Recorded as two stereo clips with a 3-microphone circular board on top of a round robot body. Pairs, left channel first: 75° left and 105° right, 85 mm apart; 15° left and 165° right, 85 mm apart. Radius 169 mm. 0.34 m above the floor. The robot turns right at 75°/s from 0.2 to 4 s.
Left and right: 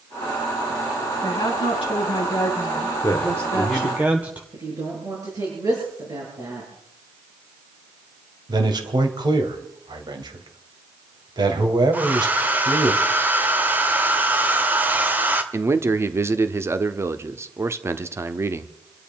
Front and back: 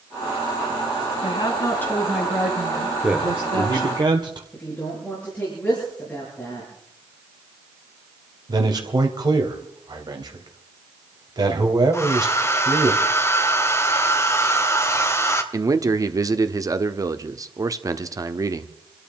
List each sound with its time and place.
1.2 s a woman speaking: 35° left, 5 m; by 4.0 s 115° right, 5 m
3.0 s a man speaking: 115° left, 1.9 m; by 4.4 s 175° right, 1.9 m
4.5 s a woman speaking: 60° right, 7.5 m
8.5 s a man speaking: 135° right, 3 m
11.9 s a hair dryer: 35° right, 1.9 m
15.5 s a man speaking: 150° right, 1.2 m